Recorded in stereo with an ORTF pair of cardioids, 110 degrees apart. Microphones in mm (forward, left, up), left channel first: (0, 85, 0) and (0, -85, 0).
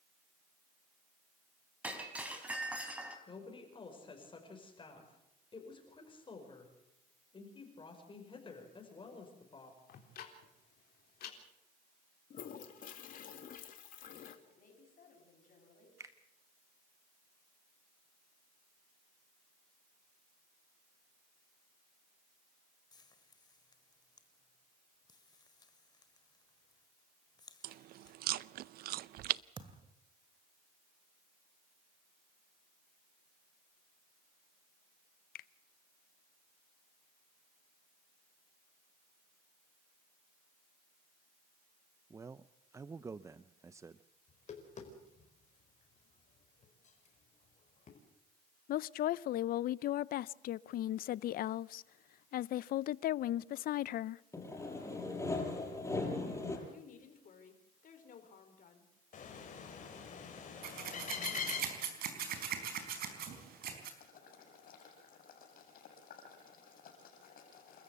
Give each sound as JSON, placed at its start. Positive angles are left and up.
{"t": 1.8, "sound": "breaking glass", "azimuth_deg": -10, "distance_m": 4.0}
{"t": 3.3, "sound": "a woman speaking", "azimuth_deg": 30, "distance_m": 5.5}
{"t": 9.9, "sound": "ticking", "azimuth_deg": 65, "distance_m": 4.0}
{"t": 12.3, "sound": "a toilet flushing", "azimuth_deg": 55, "distance_m": 2.5}
{"t": 14.4, "sound": "a woman speaking", "azimuth_deg": 50, "distance_m": 7.0}
{"t": 16.0, "sound": "a finger snap", "azimuth_deg": -20, "distance_m": 1.7}
{"t": 22.9, "sound": "frying", "azimuth_deg": 25, "distance_m": 1.9}
{"t": 27.6, "sound": "chewing", "azimuth_deg": -60, "distance_m": 0.5}
{"t": 29.6, "sound": "a thud", "azimuth_deg": -30, "distance_m": 1.8}
{"t": 35.4, "sound": "a finger snap", "azimuth_deg": 60, "distance_m": 0.7}
{"t": 42.1, "sound": "a man speaking", "azimuth_deg": -20, "distance_m": 0.5}
{"t": 44.3, "sound": "tapping", "azimuth_deg": 45, "distance_m": 5.0}
{"t": 48.7, "sound": "a woman speaking", "azimuth_deg": 60, "distance_m": 0.5}
{"t": 54.3, "sound": "sawing", "azimuth_deg": 15, "distance_m": 6.5}
{"t": 56.7, "sound": "a woman speaking", "azimuth_deg": 50, "distance_m": 4.5}
{"t": 59.1, "sound": "a bird", "azimuth_deg": 50, "distance_m": 5.0}
{"t": 60.6, "sound": "scissors", "azimuth_deg": -60, "distance_m": 4.5}
{"t": 64.0, "sound": "boiling", "azimuth_deg": 55, "distance_m": 7.5}